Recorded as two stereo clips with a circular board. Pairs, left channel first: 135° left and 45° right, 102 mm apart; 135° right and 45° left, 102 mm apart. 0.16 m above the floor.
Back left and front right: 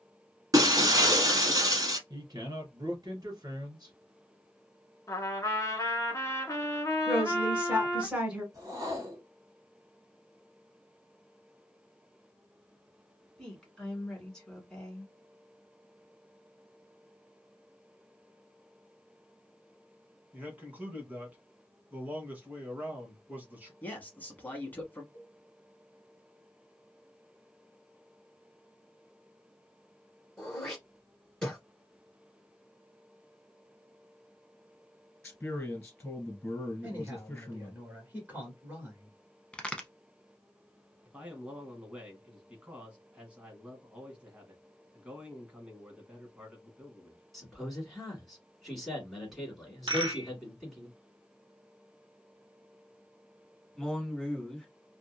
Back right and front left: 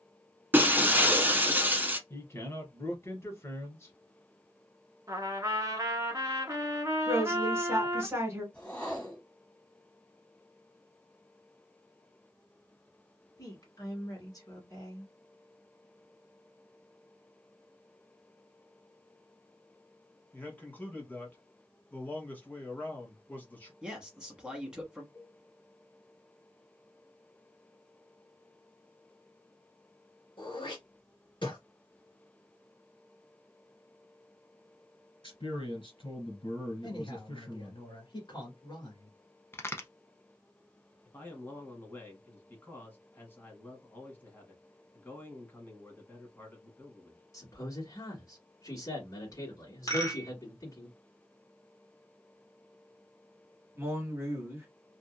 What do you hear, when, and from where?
0.5 s breaking glass: 20° right, 0.7 m
2.1 s a man speaking: 80° right, 1.7 m
5.1 s a trumpet: 90° left, 0.8 m
7.1 s a woman speaking: 15° left, 1.6 m
8.5 s a whoosh: 65° right, 1.7 m
13.4 s a woman speaking: 145° right, 1.7 m
20.3 s a man speaking: 90° right, 1.4 m
23.8 s a man speaking: 110° left, 1.1 m
25.1 s a cowbell: 85° right, 2 m
30.4 s throat clearing: 140° right, 1.8 m
35.2 s a man speaking: 150° right, 1.9 m
36.8 s a man speaking: 110° right, 1.6 m
39.5 s a crack: 160° right, 0.6 m
41.0 s a man speaking: 105° right, 1.3 m
47.3 s a man speaking: 135° right, 1.8 m
49.9 s a rattle: 80° right, 1.1 m
53.8 s a man speaking: 60° left, 1.3 m